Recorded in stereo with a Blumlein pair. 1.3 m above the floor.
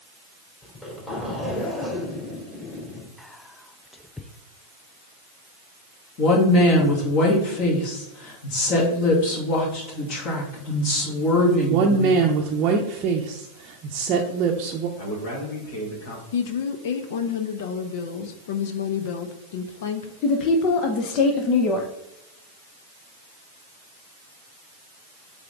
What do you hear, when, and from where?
0.6 s a zipper: 15° left, 3 m
3.2 s whispering: 5° left, 0.5 m
6.2 s a woman speaking: 40° left, 2.5 m
11.7 s a woman speaking: 35° right, 0.7 m
15.0 s a man speaking: 50° left, 2 m
16.3 s a woman speaking: 55° left, 0.7 m
20.2 s a woman speaking: 40° left, 0.9 m